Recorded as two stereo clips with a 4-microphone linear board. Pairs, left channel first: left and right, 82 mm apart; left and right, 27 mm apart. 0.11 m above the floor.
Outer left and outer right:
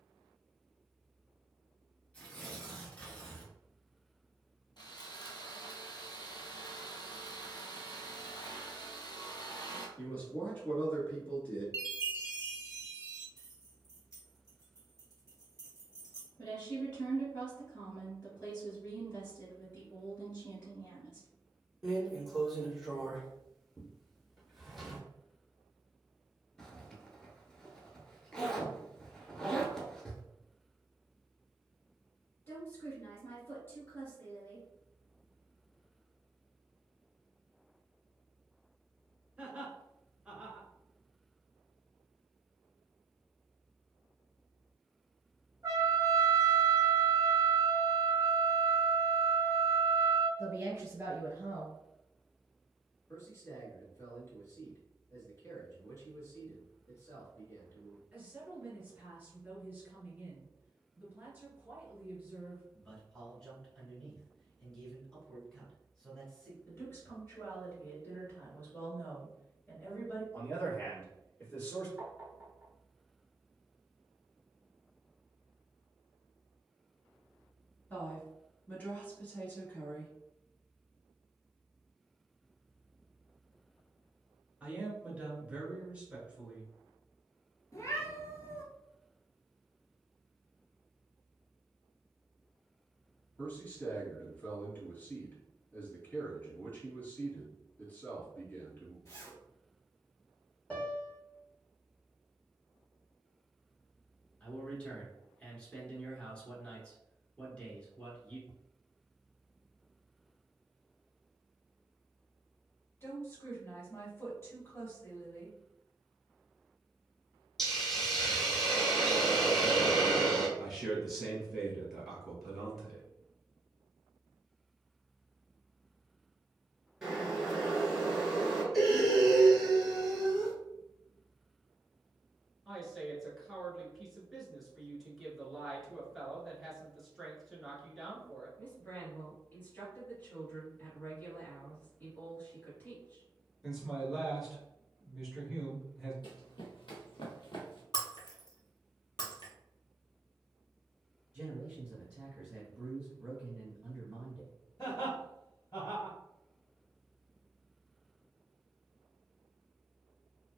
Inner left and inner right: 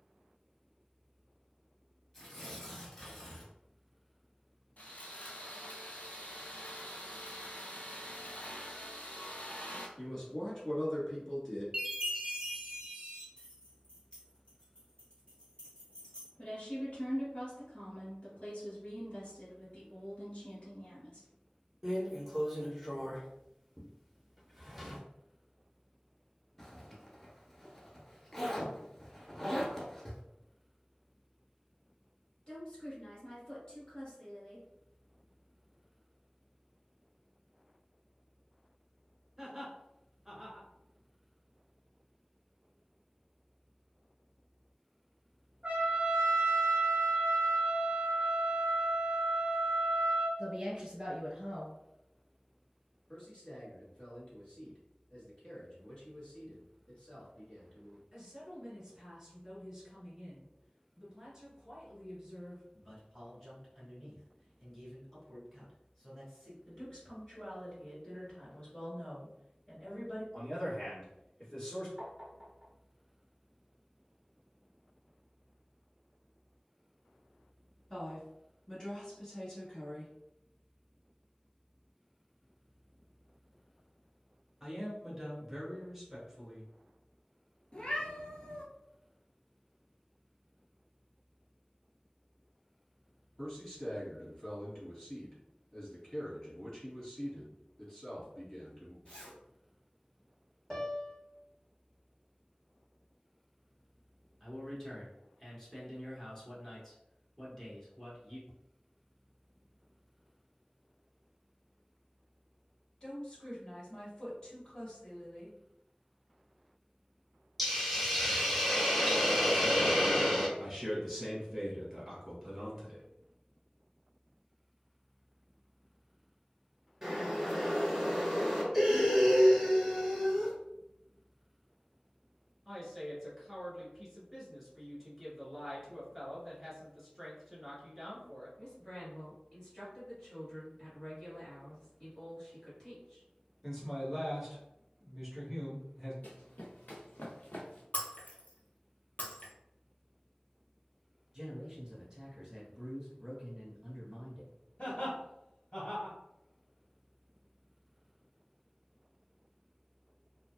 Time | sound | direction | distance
2.1 | tearing paper | 15° left (ahead or behind) | 1.0 m
4.8 | sawing | 60° left (ahead or behind) | 0.5 m
10.0 | a man speaking | 20° left (ahead or behind) | 1.2 m
11.7 | a chime | 30° right (ahead or behind) | 1.2 m
13.4 | keys jangling | 40° left (ahead or behind) | 1.9 m
16.4 | a woman speaking | 35° left (ahead or behind) | 1.4 m
21.8 | a drawer | centre (ahead or behind) | 1.0 m
26.6 | a zipper | 10° left (ahead or behind) | 0.6 m
32.5 | a woman speaking | 30° left (ahead or behind) | 1.5 m
39.4 | laughter | 15° right (ahead or behind) | 1.1 m
45.6 | a trumpet | 45° right (ahead or behind) | 0.6 m
50.4 | a woman speaking | 20° right (ahead or behind) | 1.3 m
53.1 | a man speaking | 35° left (ahead or behind) | 1.5 m
58.1 | a woman speaking | 25° right (ahead or behind) | 1.2 m
62.7 | a man speaking | 10° left (ahead or behind) | 1.3 m
66.7 | a woman speaking | 30° left (ahead or behind) | 1.8 m
70.3 | a man speaking | 25° left (ahead or behind) | 1.7 m
72.0 | tapping | 25° right (ahead or behind) | 0.5 m
77.9 | a woman speaking | 20° left (ahead or behind) | 1.2 m
84.6 | a man speaking | 20° right (ahead or behind) | 1.1 m
87.7 | a cat meowing | 40° left (ahead or behind) | 0.6 m
93.4 | a man speaking | 25° left (ahead or behind) | 1.6 m
99.0 | a zipper | 40° left (ahead or behind) | 1.9 m
100.7 | a piano | 15° left (ahead or behind) | 1.0 m
104.4 | a man speaking | 15° left (ahead or behind) | 1.1 m
108.5 | tapping | 20° left (ahead or behind) | 1.2 m
113.0 | a woman speaking | 30° left (ahead or behind) | 1.9 m
117.6 | a hiss | 5° left (ahead or behind) | 1.0 m
120.6 | a man speaking | centre (ahead or behind) | 1.5 m
127.0 | boiling | centre (ahead or behind) | 1.5 m
128.7 | breathing | 5° left (ahead or behind) | 1.6 m
132.7 | a woman speaking | centre (ahead or behind) | 1.2 m
138.6 | a woman speaking | 25° left (ahead or behind) | 1.8 m
143.6 | a man speaking | centre (ahead or behind) | 1.3 m
146.2 | running footsteps | 60° left (ahead or behind) | 0.7 m
147.9 | breaking glass | 60° left (ahead or behind) | 0.6 m
151.3 | a man speaking | 15° right (ahead or behind) | 1.2 m
154.8 | laughter | 40° left (ahead or behind) | 1.5 m